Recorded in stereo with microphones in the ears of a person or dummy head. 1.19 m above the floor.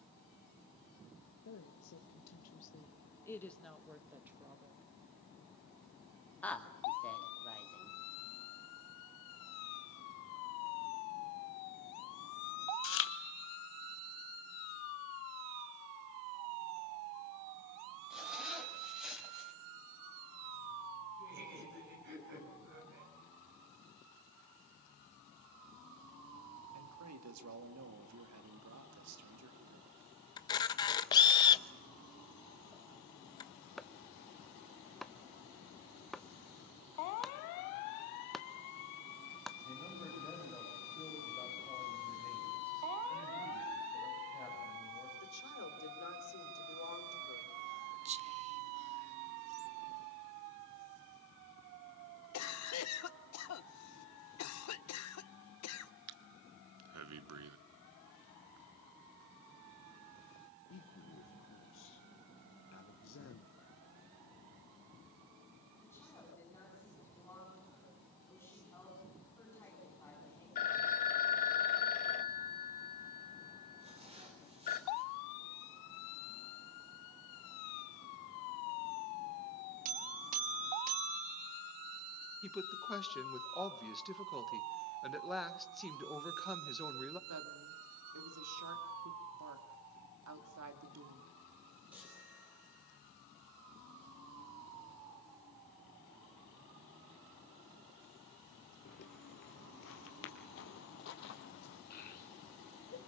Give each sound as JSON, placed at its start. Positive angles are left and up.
{"t": 1.4, "sound": "a woman speaking", "side_deg": 70, "distance_m": 1.4}
{"t": 6.4, "sound": "a woman speaking", "side_deg": 15, "distance_m": 2.0}
{"t": 12.8, "sound": "chewing", "side_deg": 65, "distance_m": 1.1}
{"t": 18.1, "sound": "a zipper", "side_deg": -10, "distance_m": 3.5}
{"t": 21.2, "sound": "laughter", "side_deg": -50, "distance_m": 6.5}
{"t": 26.7, "sound": "a man speaking", "side_deg": -80, "distance_m": 2.5}
{"t": 30.4, "sound": "a camera shutter", "side_deg": 20, "distance_m": 0.8}
{"t": 33.8, "sound": "chopping", "side_deg": 10, "distance_m": 0.7}
{"t": 39.6, "sound": "a man speaking", "side_deg": 15, "distance_m": 6.5}
{"t": 45.2, "sound": "a woman speaking", "side_deg": 75, "distance_m": 3.5}
{"t": 48.0, "sound": "whispering", "side_deg": -30, "distance_m": 0.7}
{"t": 52.3, "sound": "a cough", "side_deg": 75, "distance_m": 0.6}
{"t": 56.1, "sound": "breathing", "side_deg": -85, "distance_m": 0.7}
{"t": 60.7, "sound": "a man speaking", "side_deg": 60, "distance_m": 1.1}
{"t": 65.8, "sound": "a woman speaking", "side_deg": 20, "distance_m": 10.0}
{"t": 70.5, "sound": "a phone ringing", "side_deg": 50, "distance_m": 1.0}
{"t": 73.8, "sound": "a zipper", "side_deg": -25, "distance_m": 4.5}
{"t": 79.8, "sound": "a buzzer", "side_deg": -50, "distance_m": 1.1}
{"t": 82.4, "sound": "a woman speaking", "side_deg": -5, "distance_m": 1.0}
{"t": 87.3, "sound": "a woman speaking", "side_deg": -80, "distance_m": 2.0}
{"t": 91.9, "sound": "a chime", "side_deg": 0, "distance_m": 5.5}
{"t": 98.8, "sound": "footsteps", "side_deg": 40, "distance_m": 1.6}
{"t": 101.9, "sound": "a child speaking", "side_deg": 55, "distance_m": 2.0}